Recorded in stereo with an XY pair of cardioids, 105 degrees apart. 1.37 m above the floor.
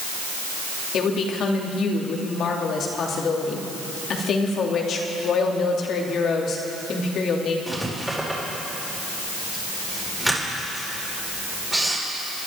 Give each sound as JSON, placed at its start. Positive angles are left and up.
{"t": 0.9, "sound": "a woman speaking", "azimuth_deg": 60, "distance_m": 2.5}
{"t": 7.7, "sound": "writing", "azimuth_deg": -10, "distance_m": 4.5}